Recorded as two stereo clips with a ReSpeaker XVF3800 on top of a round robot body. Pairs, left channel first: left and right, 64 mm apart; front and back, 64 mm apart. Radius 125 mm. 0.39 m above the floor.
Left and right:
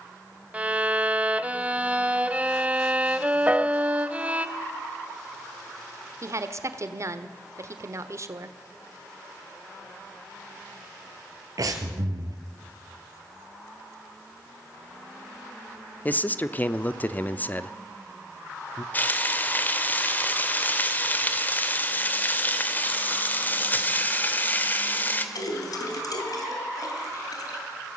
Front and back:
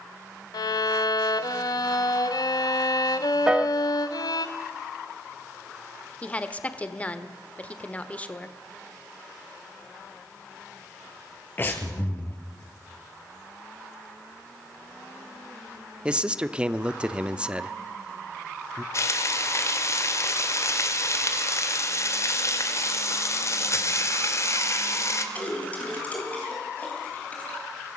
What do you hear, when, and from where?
0.5 s a violin: 20° right, 0.6 m
3.5 s a piano: 125° right, 0.6 m
6.2 s a woman speaking: 65° right, 1.4 m
11.6 s breathing: 60° right, 2.5 m
16.1 s a man speaking: 120° left, 0.9 m
18.9 s frying: 30° left, 1.9 m
25.4 s a splash: 70° left, 3 m